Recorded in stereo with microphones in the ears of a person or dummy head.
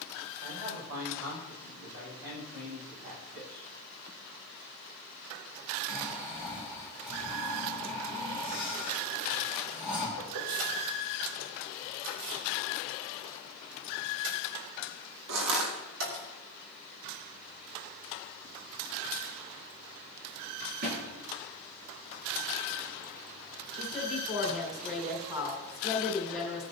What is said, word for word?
I have a fine confidence because I am trained to catch fish. He stood before him, straight and tall, splendid and generous.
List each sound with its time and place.
0.4 s a man speaking: 80° right, 6 m
5.9 s snoring: 5° left (ahead or behind), 5 m
10.2 s keys jangling: 60° right (ahead or behind), 4 m
15.3 s crushing: 75° right (ahead or behind), 2 m
20.8 s a thud: 50° right (ahead or behind), 5 m
23.7 s a woman speaking: 5° left (ahead or behind), 5.5 m